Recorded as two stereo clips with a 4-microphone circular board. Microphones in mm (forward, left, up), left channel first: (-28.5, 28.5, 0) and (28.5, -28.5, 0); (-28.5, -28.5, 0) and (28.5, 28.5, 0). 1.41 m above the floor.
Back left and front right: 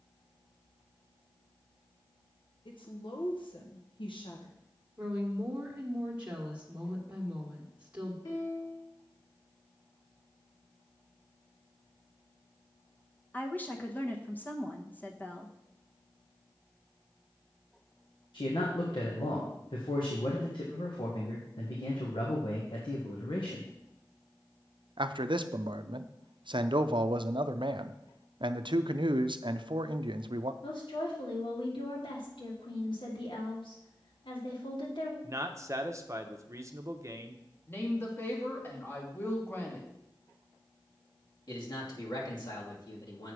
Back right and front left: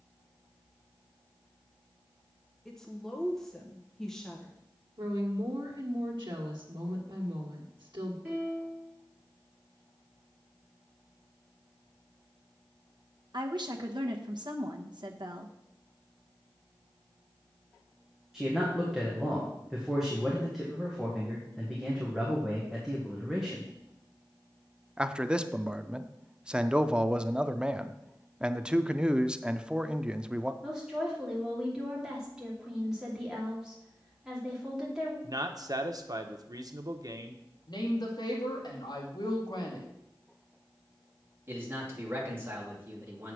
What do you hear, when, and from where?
2.6 s a woman speaking: 140° left, 1.0 m
5.0 s a woman speaking: 30° left, 1.4 m
8.2 s a piano: 110° left, 3.5 m
13.3 s a woman speaking: 65° left, 1.1 m
18.3 s a man speaking: 130° left, 1.6 m
25.0 s a man speaking: 35° right, 0.5 m
30.6 s a woman speaking: 125° left, 3 m
35.2 s a man speaking: 5° left, 0.9 m
37.7 s a woman speaking: 165° right, 2 m
41.5 s a man speaking: 105° left, 2.5 m